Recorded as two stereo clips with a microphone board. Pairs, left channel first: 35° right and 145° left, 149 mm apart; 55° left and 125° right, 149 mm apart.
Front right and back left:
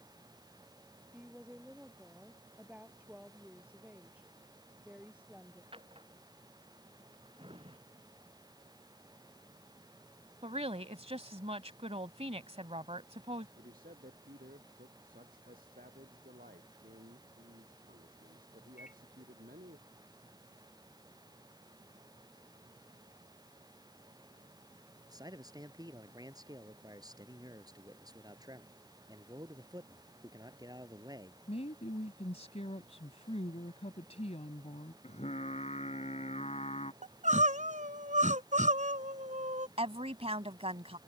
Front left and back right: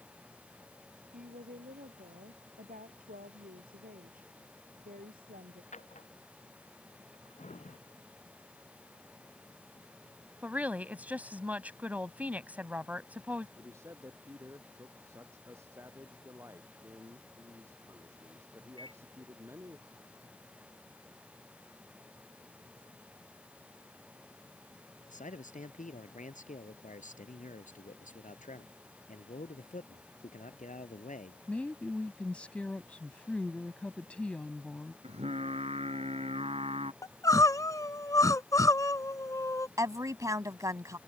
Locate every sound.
1.1 s a woman speaking: 135° right
5.7 s a drawer: 95° left
10.4 s a woman speaking: 160° left
13.6 s a man speaking: 165° left
18.8 s a microwave: 5° right
25.1 s a man speaking: 85° left
31.5 s a woman speaking: 25° right
35.0 s singing: 80° right
37.0 s crying: 120° left
39.8 s a woman speaking: 175° left